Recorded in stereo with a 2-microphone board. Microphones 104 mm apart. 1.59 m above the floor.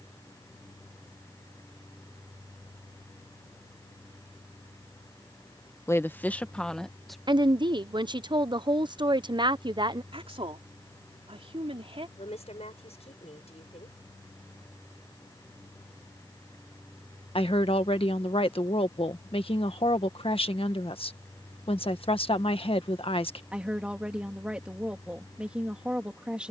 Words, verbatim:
Lay the fish upon it. And indeed, when she told the whole story to Matthew that... Axel, a human head... Will Mister Matthews keep me, do you think? I heard already on the right the whirlpool, making a horrible crashing under us. Whence I thrust out my head with eyes... I heard already on the right the whirlpool, making a horrible crashing...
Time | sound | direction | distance
5.9 | a woman speaking | 25° left (ahead or behind) | ?
7.3 | a woman speaking | 45° right (ahead or behind) | ?
10.1 | a woman speaking | 60° right (ahead or behind) | ?
12.2 | a woman speaking | 75° left (ahead or behind) | ?
17.4 | a woman speaking | 60° left (ahead or behind) | ?
23.5 | a woman speaking | 10° right (ahead or behind) | ?